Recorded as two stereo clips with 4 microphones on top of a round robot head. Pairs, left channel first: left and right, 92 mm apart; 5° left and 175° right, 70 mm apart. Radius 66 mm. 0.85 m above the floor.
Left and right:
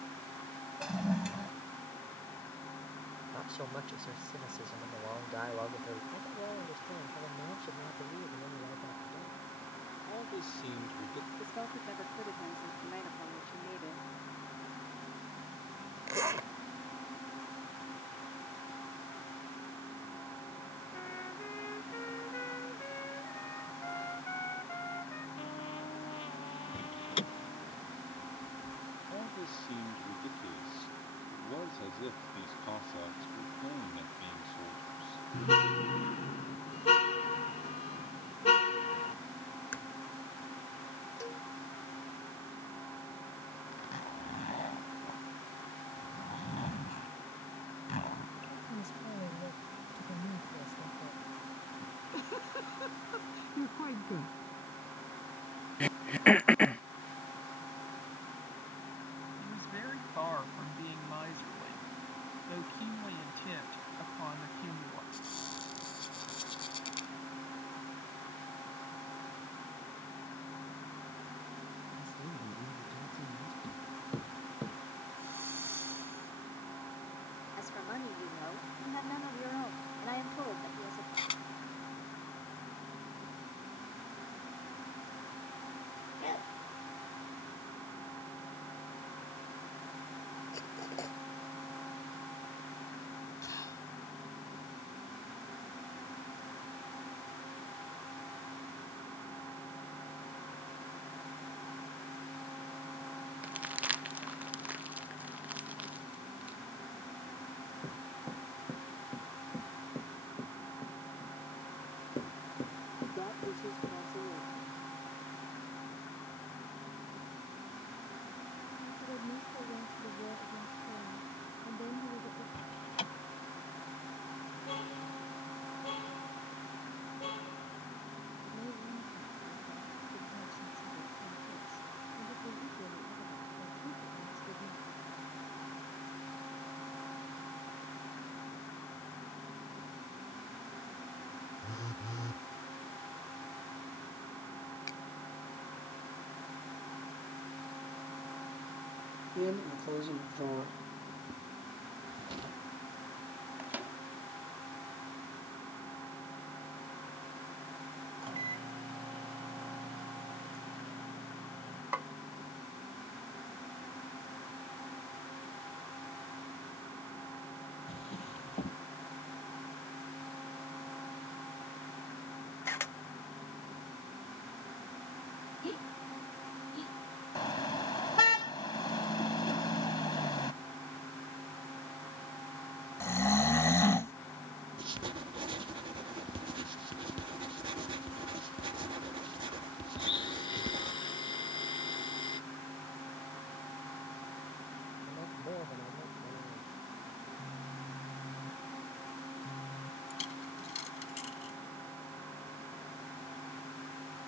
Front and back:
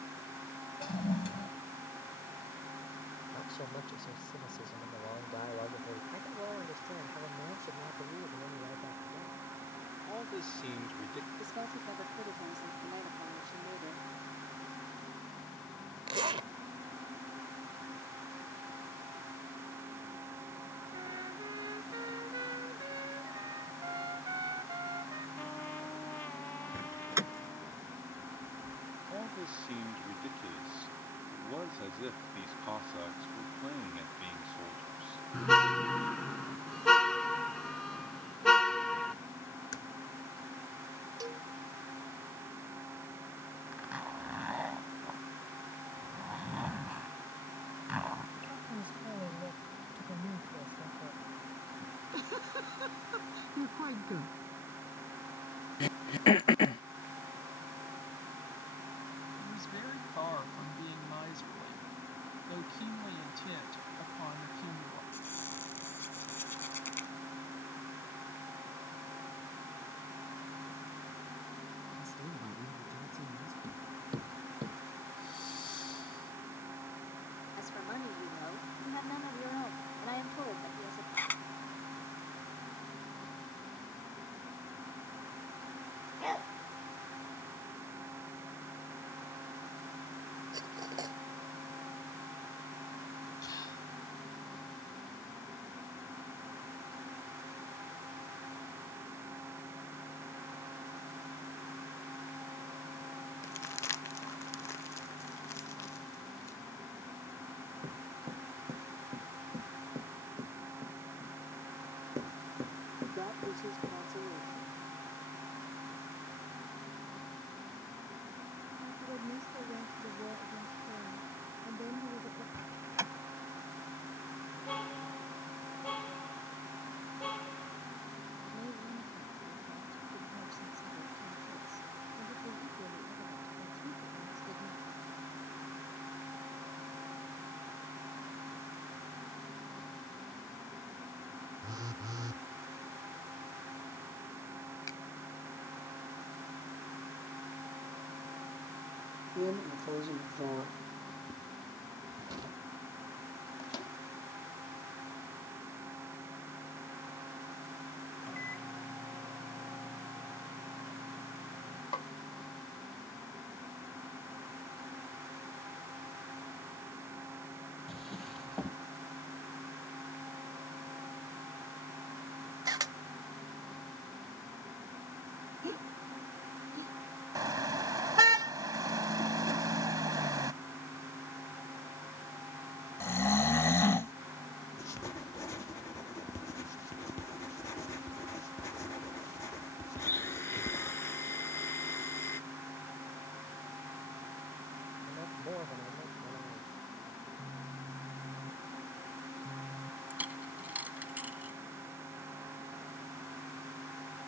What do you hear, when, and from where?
0.8 s a toilet flushing: 5° right
3.3 s a man speaking: 10° right
6.1 s a man speaking: 140° left
10.1 s a man speaking: 80° left
11.4 s a woman speaking: 170° left
16.1 s a zipper: 155° right
20.9 s a trumpet: 160° left
25.4 s a trumpet: 65° left
26.7 s a door slam: 135° left
29.1 s a man speaking: 110° left
35.3 s a car horn: 85° left
39.7 s a crack: 20° left
41.2 s a cowbell: 155° left
43.7 s a zipper: 115° left
48.4 s a woman speaking: 115° left
51.8 s a giggle: 155° left
55.8 s throat clearing: 15° left
59.4 s a woman speaking: 25° left
65.1 s a squeak: 60° left
72.0 s a man speaking: 140° left
73.6 s footsteps: 140° left; by 74.8 s 160° right
75.2 s a hiss: 25° right
77.6 s a woman speaking: 35° left
81.1 s a camera shutter: 65° left
86.2 s a dog barking: 95° left
90.5 s cutlery clinking: 155° left
93.4 s whispering: 35° left
103.4 s crumpling: 25° right
107.8 s footsteps: 160° right; by 114.0 s 130° left
113.1 s a woman speaking: 155° left
118.8 s a woman speaking: 140° left
122.5 s a door slam: 135° left
124.5 s a car horn: 75° left
128.5 s a woman speaking: 155° left
141.6 s a phone buzzing: 155° left
144.9 s a finger snap: 40° left
149.4 s a drawer: 135° right
153.6 s a microwave: 20° right
158.2 s a microwave: 65° right
161.9 s a snare drum: 20° right
167.9 s a drawer: 90° left
172.7 s a camera shutter: 155° left
175.6 s a gasp: 135° left
177.3 s a car horn: 150° left
183.0 s snoring: 40° left
184.8 s writing: 55° right
190.0 s a blender: 55° left
195.1 s a man speaking: 135° left
197.2 s a phone buzzing: 165° left
200.1 s a dropped coin: 115° left